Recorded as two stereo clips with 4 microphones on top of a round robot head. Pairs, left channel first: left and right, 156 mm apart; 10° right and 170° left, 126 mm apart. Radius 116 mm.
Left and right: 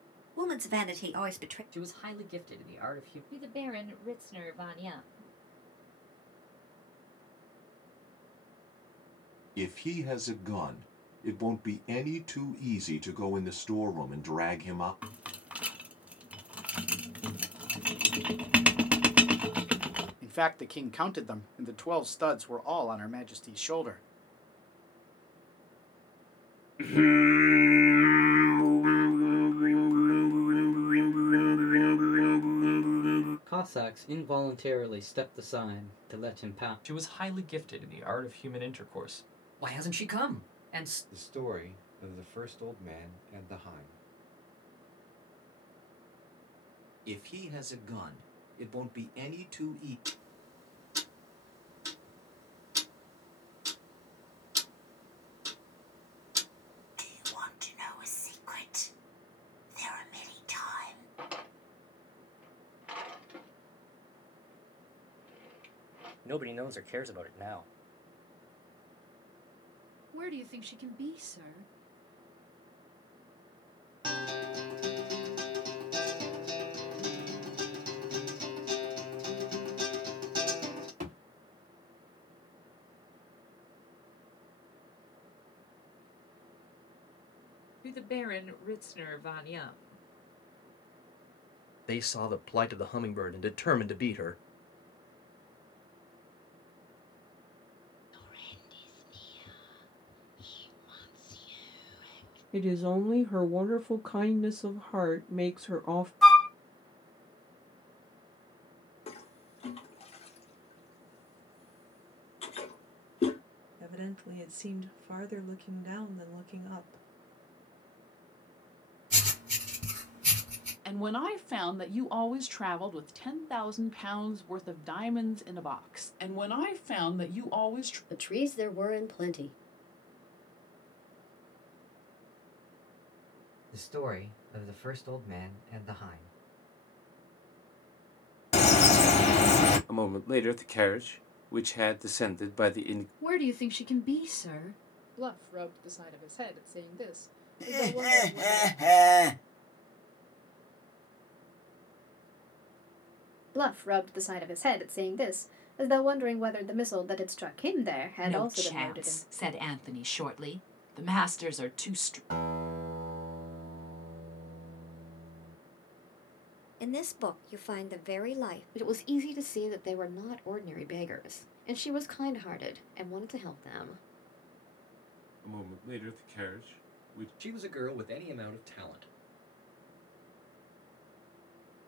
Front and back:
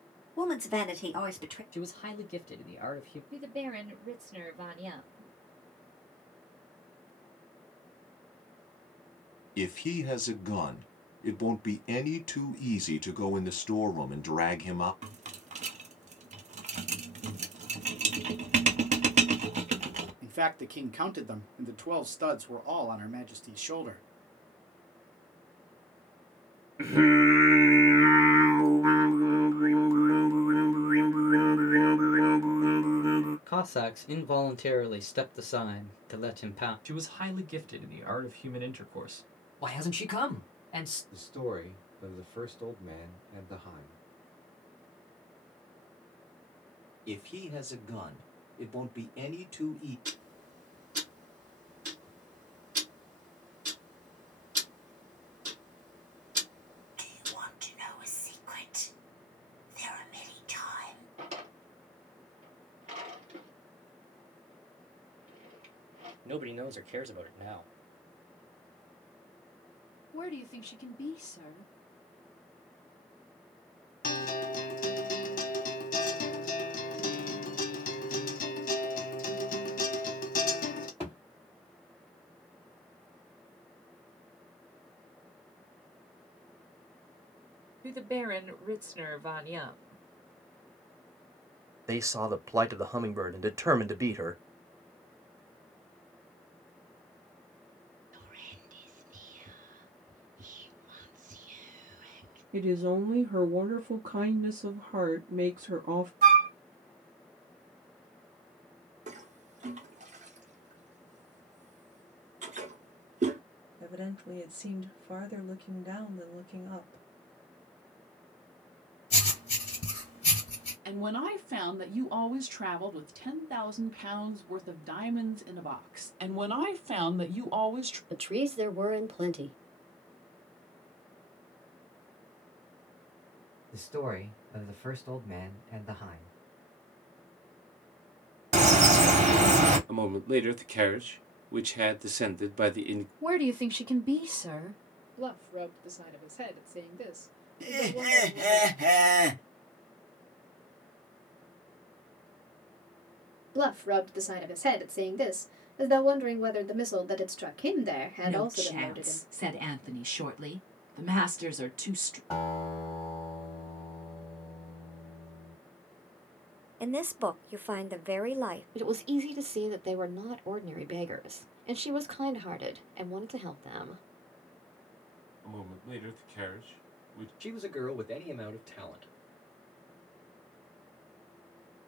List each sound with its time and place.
0.4 s a woman speaking: 95° right, 1.3 m; by 1.6 s 140° right, 0.9 m
1.7 s a man speaking: 65° right, 1.0 m
3.3 s a woman speaking: 150° right, 0.8 m
9.6 s a man speaking: 15° right, 0.8 m
15.0 s a rattle: 170° right, 0.5 m
20.2 s a man speaking: 175° right, 0.8 m
26.8 s singing: 115° left, 0.7 m
33.5 s a man speaking: 25° right, 0.5 m
36.9 s a man speaking: 175° right, 1.4 m
39.6 s a man speaking: 65° right, 1.1 m
41.1 s a man speaking: 130° right, 1.0 m
47.1 s a man speaking: 115° right, 1.1 m
50.0 s ticking: 160° right, 1.1 m
57.0 s whispering: 160° right, 1.3 m
61.2 s a drawer: 170° right, 0.7 m
66.2 s a man speaking: 165° right, 0.6 m
70.1 s a woman speaking: 80° right, 0.7 m
74.0 s a guitar: 25° right, 0.8 m
81.0 s a thud: 115° right, 1.3 m
87.8 s a woman speaking: 105° left, 0.7 m
91.9 s a man speaking: 100° left, 0.7 m
98.1 s whispering: 155° left, 0.5 m
102.5 s a woman speaking: 175° right, 0.6 m
106.2 s a flute: straight behind, 0.9 m
109.1 s a toilet flushing: 145° left, 0.7 m
113.8 s a woman speaking: 130° right, 1.1 m
119.1 s writing: 60° right, 1.5 m
120.8 s a woman speaking: 175° right, 0.9 m
126.2 s a woman speaking: 130° left, 0.8 m
128.1 s a woman speaking: 130° left, 0.8 m
133.7 s a man speaking: 110° right, 1.5 m
138.5 s a bird: 140° left, 0.9 m
139.9 s a man speaking: 160° left, 0.5 m
143.2 s a woman speaking: 100° left, 0.7 m
145.2 s a woman speaking: 155° right, 0.9 m
147.6 s laughter: 160° left, 0.7 m
153.6 s a woman speaking: 170° right, 0.9 m
158.2 s a woman speaking: straight behind, 1.3 m
162.3 s a guitar: 105° right, 1.8 m
166.8 s a woman speaking: 95° left, 0.6 m
168.8 s a woman speaking: 125° left, 0.7 m
175.4 s a man speaking: 105° right, 1.6 m
177.4 s a man speaking: 105° right, 1.0 m